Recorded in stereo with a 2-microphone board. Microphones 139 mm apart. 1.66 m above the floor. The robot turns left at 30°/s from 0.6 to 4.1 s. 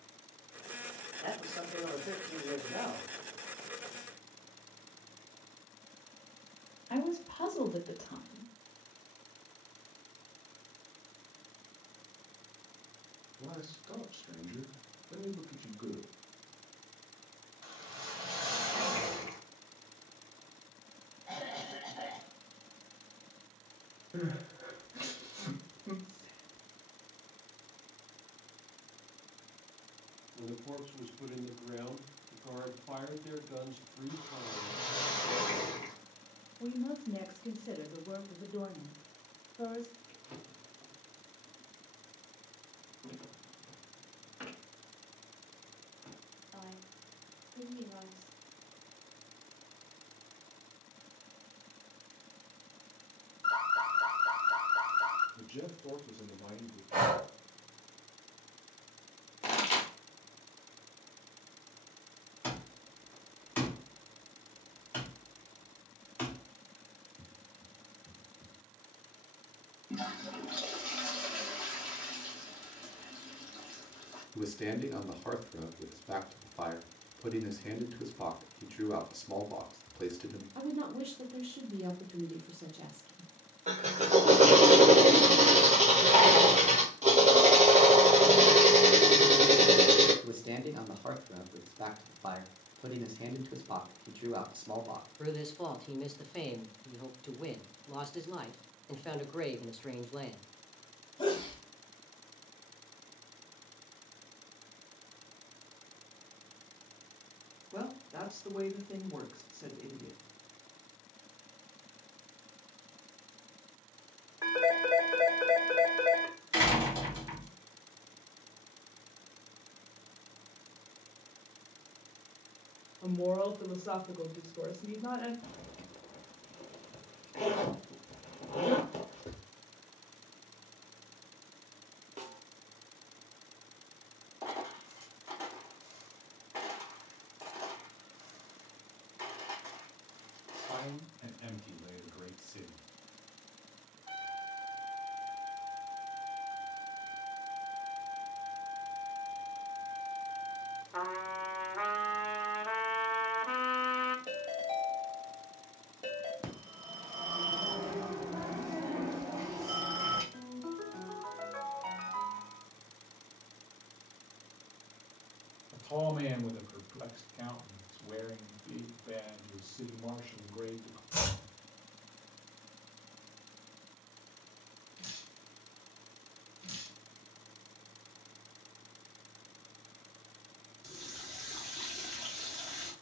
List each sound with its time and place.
1.2 s a man speaking: 70° right, 1.4 m; by 3.1 s 125° right, 1.4 m
6.9 s a woman speaking: 50° left (ahead or behind), 0.7 m
13.4 s a man speaking: 30° right (ahead or behind), 0.8 m
17.6 s a whoosh: 30° right (ahead or behind), 1.4 m
21.3 s a cough: 5° right (ahead or behind), 1.2 m
24.1 s crying: 20° right (ahead or behind), 0.7 m
26.0 s whispering: 35° right (ahead or behind), 0.5 m
30.4 s a man speaking: 10° right (ahead or behind), 0.9 m
34.1 s a whoosh: 30° left (ahead or behind), 0.8 m
36.6 s a woman speaking: 25° left (ahead or behind), 0.6 m
40.1 s a drawer: 10° right (ahead or behind), 0.9 m
46.5 s a woman speaking: 30° right (ahead or behind), 1.6 m
53.4 s an alarm: 35° left (ahead or behind), 0.7 m
55.4 s a man speaking: 75° left (ahead or behind), 0.9 m
56.9 s breathing: 65° right (ahead or behind), 1.3 m
59.4 s a pop: 45° left (ahead or behind), 0.8 m
62.4 s an alarm clock: 15° left (ahead or behind), 0.9 m
67.2 s footsteps: 25° right (ahead or behind), 1.7 m; by 68.6 s centre (ahead or behind), 1.8 m
69.9 s a toilet flushing: 5° right (ahead or behind), 0.9 m
74.3 s a man speaking: centre (ahead or behind), 1.2 m
80.5 s a woman speaking: 40° right (ahead or behind), 0.5 m
83.7 s a drill: 55° right (ahead or behind), 0.5 m
90.2 s a man speaking: 35° right (ahead or behind), 0.6 m
95.2 s a man speaking: 5° left (ahead or behind), 0.6 m
101.2 s a sneeze: 30° left (ahead or behind), 0.7 m
107.7 s a woman speaking: 5° right (ahead or behind), 0.7 m
114.4 s a phone ringing: 25° right (ahead or behind), 1.2 m
116.5 s a door slam: 25° right (ahead or behind), 1.6 m
123.0 s a woman speaking: 15° left (ahead or behind), 0.8 m
125.4 s a zipper: 55° left (ahead or behind), 0.6 m
132.2 s a snare drum: 55° right (ahead or behind), 0.6 m
134.4 s a dropped coin: 20° right (ahead or behind), 1.4 m
140.5 s a man speaking: 55° right (ahead or behind), 1.7 m
144.1 s a trumpet: 45° right (ahead or behind), 0.8 m
150.9 s a trumpet: 5° right (ahead or behind), 0.6 m
154.3 s a ringtone: 30° right (ahead or behind), 1.2 m
156.4 s a phone ringing: 25° right (ahead or behind), 0.6 m
160.3 s a ringtone: 10° right (ahead or behind), 1.5 m
165.7 s a man speaking: 5° right (ahead or behind), 0.7 m
171.1 s chopping: 15° left (ahead or behind), 0.8 m
175.0 s dripping: 40° right (ahead or behind), 0.9 m
180.8 s a running tap: centre (ahead or behind), 1.0 m